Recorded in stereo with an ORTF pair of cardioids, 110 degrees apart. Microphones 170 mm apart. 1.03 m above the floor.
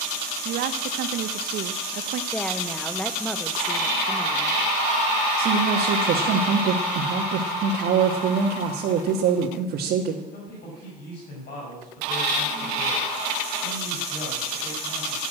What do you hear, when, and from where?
0.5 s a woman speaking: 65° right, 0.8 m
2.3 s a woman speaking: 5° left, 1.1 m
5.4 s a woman speaking: 70° right, 1.5 m
10.3 s a man speaking: 70° left, 7 m